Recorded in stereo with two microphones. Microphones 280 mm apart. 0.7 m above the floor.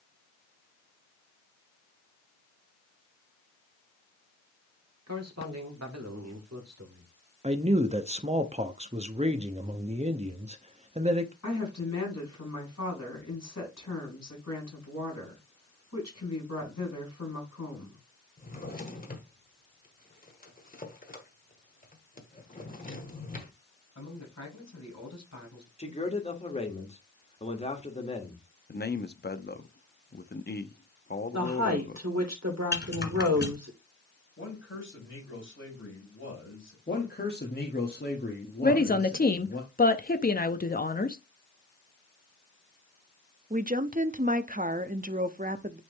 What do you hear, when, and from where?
5.1 s a man speaking: 60° right (ahead or behind), 1.8 m; by 7.1 s 65° right (ahead or behind), 2 m
7.4 s a man speaking: 25° right (ahead or behind), 0.6 m
11.4 s a woman speaking: 65° left (ahead or behind), 4.5 m
18.4 s a drawer: 30° left (ahead or behind), 1.3 m
23.9 s a man speaking: 70° left (ahead or behind), 5 m
25.8 s a man speaking: 20° left (ahead or behind), 1.5 m
28.7 s a man speaking: 35° left (ahead or behind), 0.7 m
31.3 s a woman speaking: 65° right (ahead or behind), 2.5 m
32.7 s a rattle: 40° left (ahead or behind), 1.5 m
34.4 s a man speaking: 45° left (ahead or behind), 3.5 m
36.9 s a man speaking: 35° left (ahead or behind), 1.4 m
38.6 s a woman speaking: 30° left (ahead or behind), 0.7 m
43.5 s a woman speaking: 30° right (ahead or behind), 0.6 m